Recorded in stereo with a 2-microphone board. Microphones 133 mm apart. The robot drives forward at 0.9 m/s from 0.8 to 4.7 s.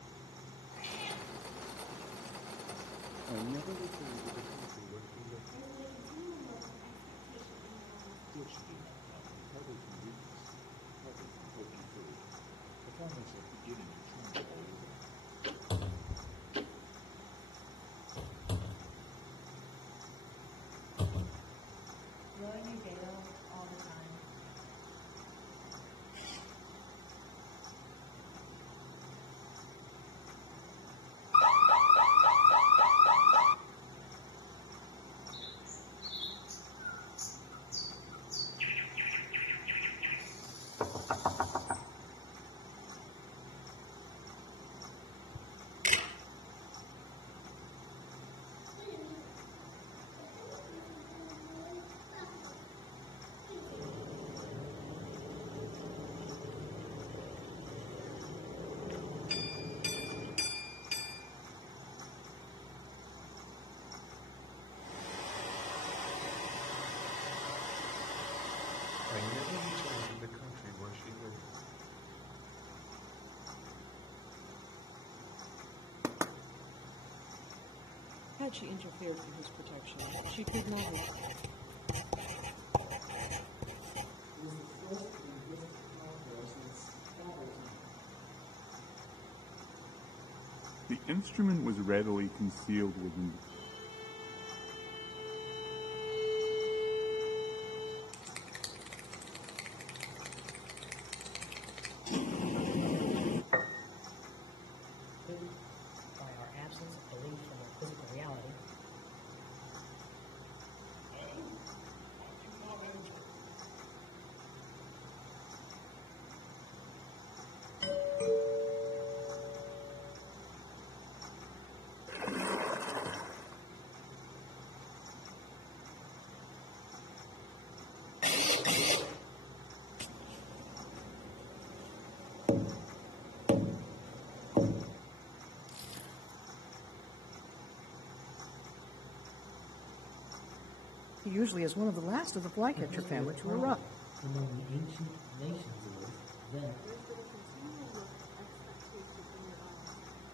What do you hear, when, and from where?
0.7 s a cat meowing: 70° left (ahead or behind), 2.5 m; by 1.3 s 60° left (ahead or behind), 3 m
3.3 s a man speaking: 40° right (ahead or behind), 0.9 m; by 5.4 s 15° right (ahead or behind), 2.0 m
5.5 s a woman speaking: 45° right (ahead or behind), 8 m
8.3 s a man speaking: 65° right (ahead or behind), 1.5 m
14.3 s ticking: 50° right (ahead or behind), 1.1 m
15.7 s a cupboard door: 40° left (ahead or behind), 0.9 m
22.4 s a woman speaking: 15° left (ahead or behind), 5.5 m
26.1 s a zipper: 85° left, 7.5 m
31.3 s an alarm: 50° left (ahead or behind), 0.6 m
35.3 s a bird: 55° left (ahead or behind), 4.5 m
40.8 s knocking: 10° right (ahead or behind), 1.5 m
45.4 s a camera shutter: 75° right (ahead or behind), 3 m
48.8 s a child speaking: 65° left (ahead or behind), 10 m
53.7 s boiling: 55° right (ahead or behind), 6.5 m
59.3 s a clink: 65° left (ahead or behind), 5.5 m
64.7 s a hair dryer: 70° left (ahead or behind), 9.5 m
69.1 s a man speaking: centre (ahead or behind), 3 m
76.0 s knocking: 20° right (ahead or behind), 0.7 m
78.4 s a woman speaking: 55° right (ahead or behind), 1.0 m
80.0 s writing: 60° right (ahead or behind), 1.1 m
84.4 s a woman speaking: 45° right (ahead or behind), 9.5 m
90.9 s a man speaking: 15° right (ahead or behind), 0.5 m
93.5 s a violin: 50° right (ahead or behind), 5.5 m
98.1 s a finger snap: centre (ahead or behind), 4 m
102.1 s a sliding door: 80° left, 0.6 m
103.5 s a piano: 50° right (ahead or behind), 0.8 m
105.3 s a man speaking: 60° left (ahead or behind), 3.5 m
111.1 s a man speaking: 60° right (ahead or behind), 4.5 m
117.8 s a doorbell: 25° left (ahead or behind), 5 m
122.1 s a splash: 20° right (ahead or behind), 0.7 m
128.2 s a drill: 70° left (ahead or behind), 4.5 m
130.0 s tapping: 65° right (ahead or behind), 0.7 m
135.7 s crushing: 50° right (ahead or behind), 6.5 m
141.2 s a man speaking: 15° right (ahead or behind), 0.7 m
142.8 s a man speaking: 70° left (ahead or behind), 7 m
146.8 s a woman speaking: 25° right (ahead or behind), 1.7 m